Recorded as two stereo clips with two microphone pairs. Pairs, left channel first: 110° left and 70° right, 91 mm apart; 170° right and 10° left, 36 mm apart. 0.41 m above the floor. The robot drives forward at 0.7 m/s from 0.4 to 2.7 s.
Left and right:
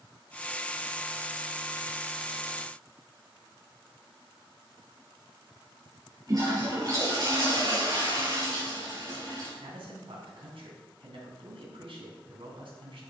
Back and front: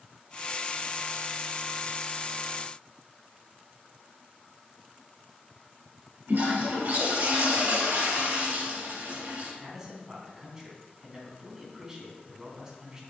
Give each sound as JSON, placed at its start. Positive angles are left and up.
{"t": 6.3, "sound": "a toilet flushing", "azimuth_deg": -25, "distance_m": 4.5}
{"t": 9.6, "sound": "a man speaking", "azimuth_deg": -65, "distance_m": 3.0}